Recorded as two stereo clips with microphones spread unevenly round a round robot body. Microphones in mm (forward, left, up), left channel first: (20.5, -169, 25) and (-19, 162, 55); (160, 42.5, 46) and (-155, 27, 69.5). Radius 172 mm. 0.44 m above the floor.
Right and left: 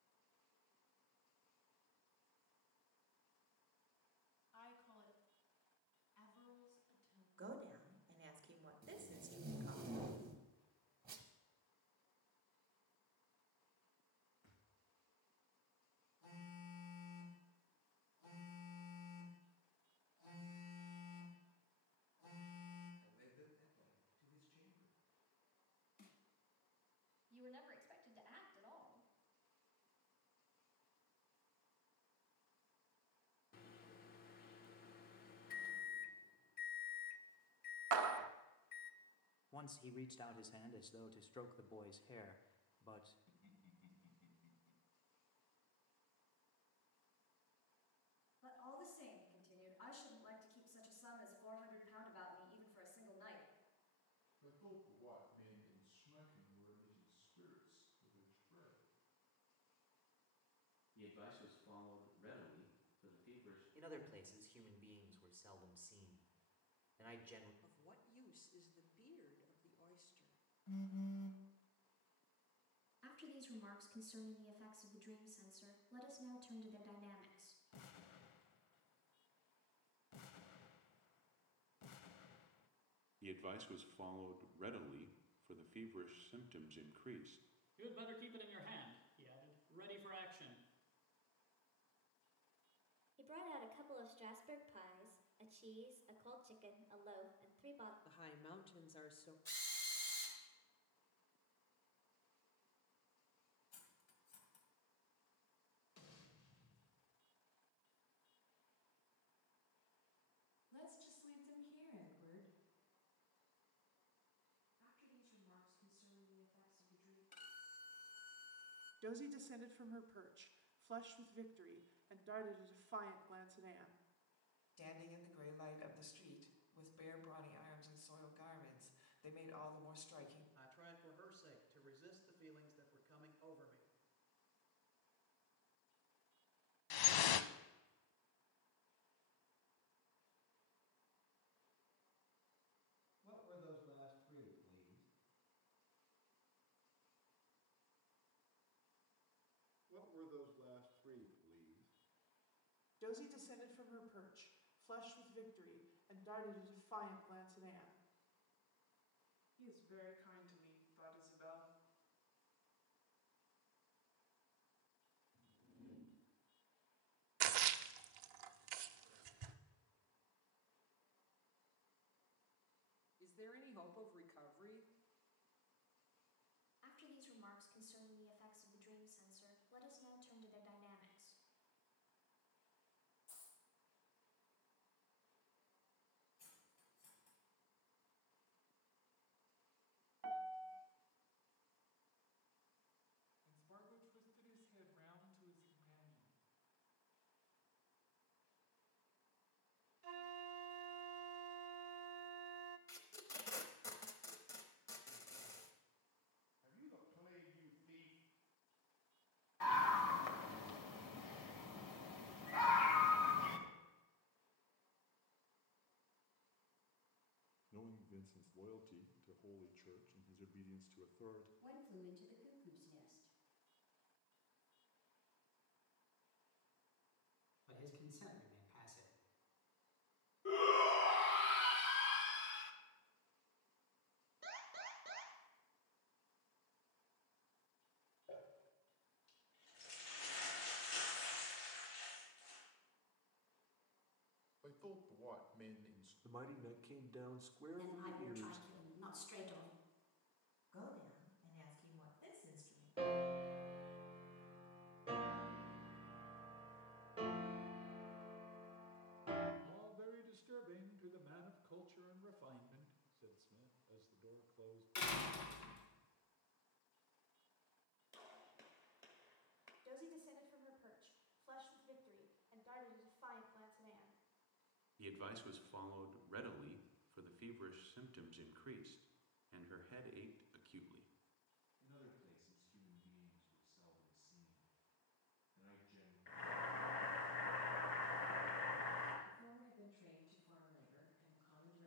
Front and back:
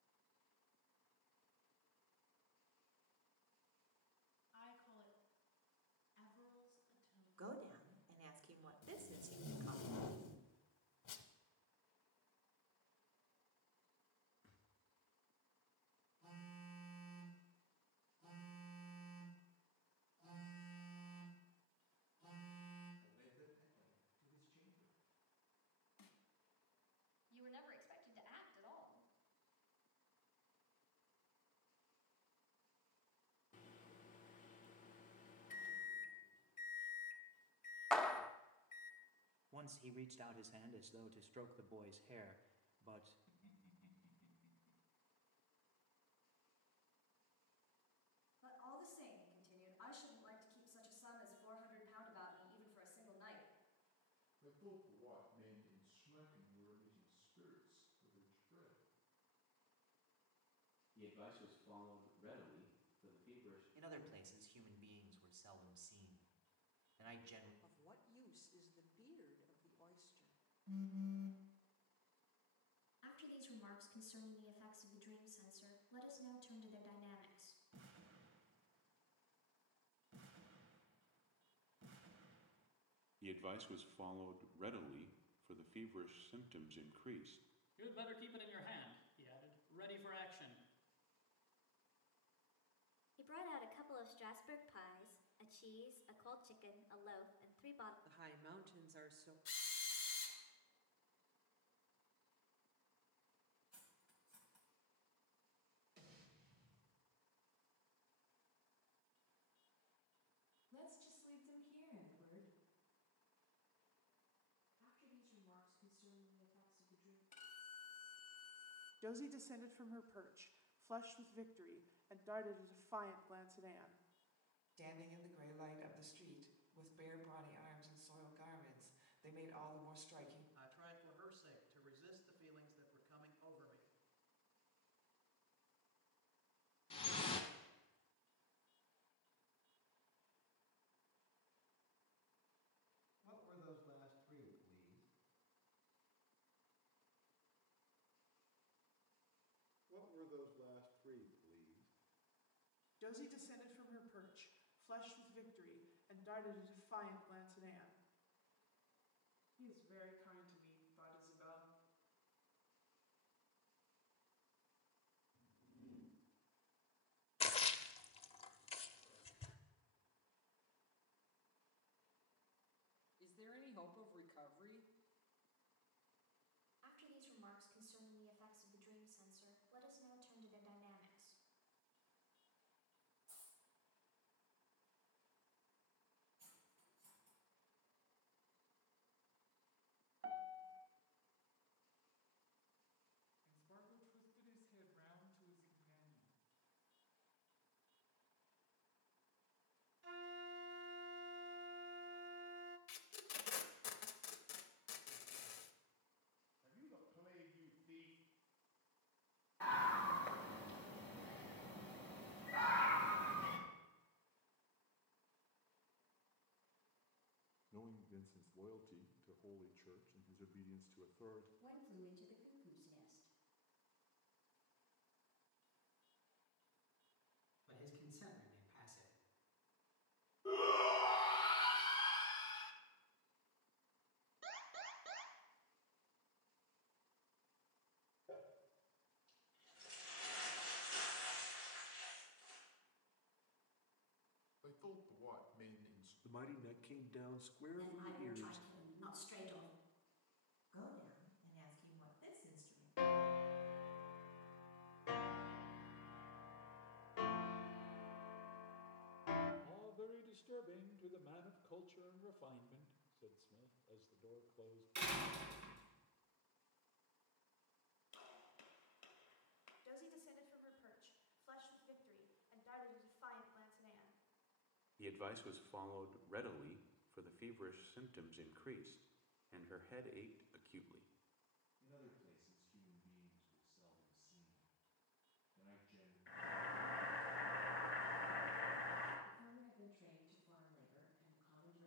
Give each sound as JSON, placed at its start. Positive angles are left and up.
{"t": 4.5, "sound": "a woman speaking", "azimuth_deg": -50, "distance_m": 2.5}
{"t": 7.4, "sound": "a woman speaking", "azimuth_deg": 150, "distance_m": 1.3}
{"t": 8.8, "sound": "tape being pulled", "azimuth_deg": 30, "distance_m": 1.0}
{"t": 14.4, "sound": "a thud", "azimuth_deg": -75, "distance_m": 6.0}
{"t": 16.2, "sound": "a phone buzzing", "azimuth_deg": -90, "distance_m": 6.0}
{"t": 23.0, "sound": "a man speaking", "azimuth_deg": -80, "distance_m": 6.5}
{"t": 26.0, "sound": "a snare drum", "azimuth_deg": -15, "distance_m": 1.4}
{"t": 27.3, "sound": "a woman speaking", "azimuth_deg": 5, "distance_m": 2.5}
{"t": 33.5, "sound": "a microwave", "azimuth_deg": -45, "distance_m": 0.7}
{"t": 37.9, "sound": "a clap", "azimuth_deg": 85, "distance_m": 0.6}
{"t": 39.5, "sound": "a man speaking", "azimuth_deg": -125, "distance_m": 0.7}
{"t": 43.3, "sound": "laughter", "azimuth_deg": -60, "distance_m": 2.5}
{"t": 48.4, "sound": "a woman speaking", "azimuth_deg": -40, "distance_m": 4.0}
{"t": 54.4, "sound": "a man speaking", "azimuth_deg": -105, "distance_m": 6.0}
{"t": 61.0, "sound": "a man speaking", "azimuth_deg": -70, "distance_m": 5.5}
{"t": 63.8, "sound": "a man speaking", "azimuth_deg": -175, "distance_m": 1.5}
{"t": 67.6, "sound": "a woman speaking", "azimuth_deg": -60, "distance_m": 1.2}
{"t": 70.7, "sound": "a phone buzzing", "azimuth_deg": -115, "distance_m": 1.3}
{"t": 73.0, "sound": "a woman speaking", "azimuth_deg": 5, "distance_m": 3.5}
{"t": 77.7, "sound": "an explosion", "azimuth_deg": -120, "distance_m": 0.6}
{"t": 83.2, "sound": "a man speaking", "azimuth_deg": 140, "distance_m": 0.7}
{"t": 87.8, "sound": "a man speaking", "azimuth_deg": 40, "distance_m": 1.5}
{"t": 93.2, "sound": "a woman speaking", "azimuth_deg": 25, "distance_m": 1.1}
{"t": 98.0, "sound": "a woman speaking", "azimuth_deg": -135, "distance_m": 0.9}
{"t": 99.5, "sound": "a drill", "azimuth_deg": -5, "distance_m": 2.5}
{"t": 103.7, "sound": "cutlery clinking", "azimuth_deg": -90, "distance_m": 1.9}
{"t": 106.0, "sound": "an explosion", "azimuth_deg": -115, "distance_m": 1.7}
{"t": 110.7, "sound": "a woman speaking", "azimuth_deg": -85, "distance_m": 5.0}
{"t": 114.8, "sound": "a woman speaking", "azimuth_deg": -80, "distance_m": 6.0}
{"t": 117.3, "sound": "a violin", "azimuth_deg": -40, "distance_m": 0.8}
{"t": 119.0, "sound": "a woman speaking", "azimuth_deg": 100, "distance_m": 0.8}
{"t": 124.8, "sound": "a woman speaking", "azimuth_deg": -120, "distance_m": 2.0}
{"t": 130.5, "sound": "a man speaking", "azimuth_deg": 140, "distance_m": 1.6}
{"t": 136.9, "sound": "dripping", "azimuth_deg": -70, "distance_m": 0.6}
{"t": 143.2, "sound": "a man speaking", "azimuth_deg": -10, "distance_m": 3.5}
{"t": 149.9, "sound": "a man speaking", "azimuth_deg": 135, "distance_m": 1.7}
{"t": 153.0, "sound": "a woman speaking", "azimuth_deg": -15, "distance_m": 1.7}
{"t": 159.6, "sound": "a woman speaking", "azimuth_deg": -85, "distance_m": 5.0}
{"t": 165.3, "sound": "a whoosh", "azimuth_deg": -25, "distance_m": 4.0}
{"t": 167.4, "sound": "a splash", "azimuth_deg": 75, "distance_m": 0.5}
{"t": 173.2, "sound": "a woman speaking", "azimuth_deg": -30, "distance_m": 1.2}
{"t": 176.8, "sound": "a woman speaking", "azimuth_deg": -135, "distance_m": 1.7}
{"t": 183.3, "sound": "a dropped coin", "azimuth_deg": -100, "distance_m": 6.5}
{"t": 186.4, "sound": "cutlery clinking", "azimuth_deg": -105, "distance_m": 5.0}
{"t": 190.2, "sound": "a piano", "azimuth_deg": 130, "distance_m": 1.2}
{"t": 193.4, "sound": "a man speaking", "azimuth_deg": -50, "distance_m": 3.0}
{"t": 200.0, "sound": "a flute", "azimuth_deg": 125, "distance_m": 0.5}
{"t": 202.9, "sound": "tape being pulled", "azimuth_deg": -5, "distance_m": 0.8}
{"t": 206.6, "sound": "a man speaking", "azimuth_deg": -90, "distance_m": 2.5}
{"t": 209.6, "sound": "a scream", "azimuth_deg": -80, "distance_m": 2.5}
{"t": 217.7, "sound": "a man speaking", "azimuth_deg": -65, "distance_m": 0.8}
{"t": 221.6, "sound": "a woman speaking", "azimuth_deg": -75, "distance_m": 3.5}
{"t": 227.7, "sound": "a man speaking", "azimuth_deg": -50, "distance_m": 5.0}
{"t": 230.4, "sound": "a shout", "azimuth_deg": -65, "distance_m": 1.3}
{"t": 234.4, "sound": "an alarm", "azimuth_deg": 150, "distance_m": 1.3}
{"t": 238.3, "sound": "crumpling", "azimuth_deg": -90, "distance_m": 6.0}
{"t": 244.6, "sound": "a man speaking", "azimuth_deg": 5, "distance_m": 1.7}
{"t": 246.2, "sound": "a man speaking", "azimuth_deg": 15, "distance_m": 1.0}
{"t": 247.8, "sound": "a woman speaking", "azimuth_deg": -50, "distance_m": 5.0}
{"t": 250.7, "sound": "a woman speaking", "azimuth_deg": -50, "distance_m": 3.0}
{"t": 253.0, "sound": "a piano", "azimuth_deg": 20, "distance_m": 0.9}
{"t": 259.6, "sound": "a man speaking", "azimuth_deg": 55, "distance_m": 0.9}
{"t": 264.9, "sound": "a door slam", "azimuth_deg": -105, "distance_m": 4.0}
{"t": 268.1, "sound": "a gunshot", "azimuth_deg": 15, "distance_m": 1.7}
{"t": 269.9, "sound": "a woman speaking", "azimuth_deg": 20, "distance_m": 1.6}
{"t": 275.0, "sound": "a man speaking", "azimuth_deg": 100, "distance_m": 0.9}
{"t": 281.8, "sound": "a man speaking", "azimuth_deg": -70, "distance_m": 6.0}
{"t": 286.3, "sound": "boiling", "azimuth_deg": -55, "distance_m": 4.0}
{"t": 289.2, "sound": "a woman speaking", "azimuth_deg": -85, "distance_m": 5.0}